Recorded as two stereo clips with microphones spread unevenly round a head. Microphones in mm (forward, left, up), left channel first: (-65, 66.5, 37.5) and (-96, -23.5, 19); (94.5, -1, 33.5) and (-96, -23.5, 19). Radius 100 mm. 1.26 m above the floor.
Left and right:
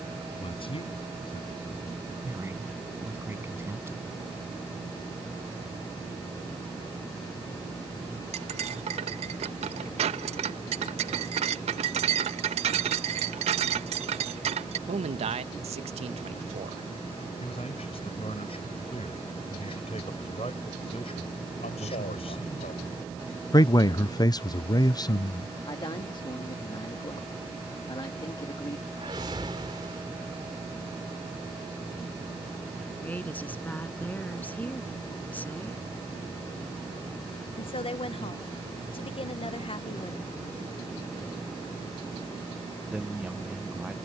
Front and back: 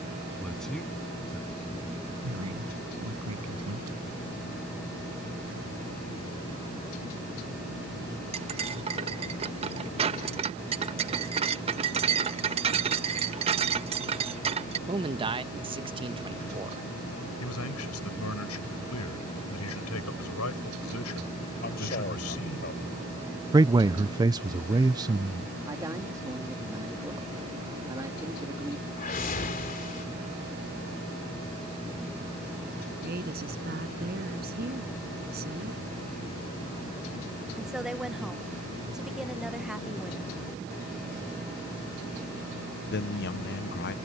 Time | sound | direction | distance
0.4 | a man speaking | 95° left | ?
2.2 | a man speaking | 175° right | ?
8.3 | cutlery clinking | 110° right | ?
14.9 | a man speaking | 110° right | ?
17.4 | a man speaking | 15° left | ?
21.6 | a man speaking | 50° left | ?
23.5 | a man speaking | 125° left | ?
25.7 | a man speaking | 110° left | ?
29.0 | a whoosh | 40° right | ?
33.0 | a woman speaking | 140° left | ?
37.6 | a woman speaking | 100° left | ?
42.9 | a man speaking | 30° right | ?